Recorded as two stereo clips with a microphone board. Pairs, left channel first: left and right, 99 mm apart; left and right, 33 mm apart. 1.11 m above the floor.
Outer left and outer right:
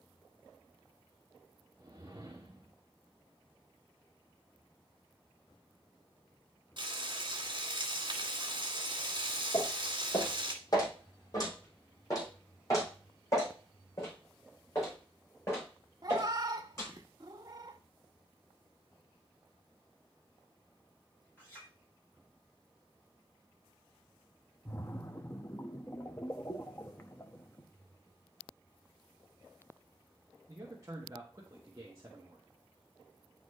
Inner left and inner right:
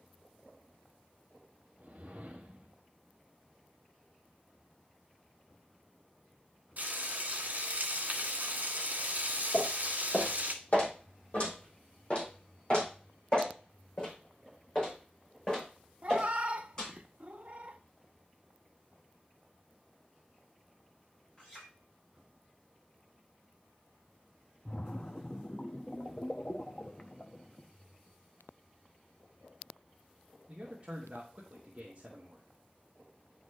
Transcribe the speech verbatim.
The other turned about quickly to gain seven more.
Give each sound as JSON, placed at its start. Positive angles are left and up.
{"t": 1.8, "sound": "a whoosh", "side_deg": -40, "distance_m": 1.8}
{"t": 6.8, "sound": "frying", "side_deg": -55, "distance_m": 1.7}
{"t": 9.5, "sound": "footsteps", "side_deg": 50, "distance_m": 2.0}
{"t": 16.0, "sound": "a cat meowing", "side_deg": -40, "distance_m": 0.7}
{"t": 21.4, "sound": "a clink", "side_deg": 20, "distance_m": 5.5}
{"t": 24.6, "sound": "a splash", "side_deg": 30, "distance_m": 0.7}
{"t": 30.5, "sound": "a man speaking", "side_deg": -35, "distance_m": 1.3}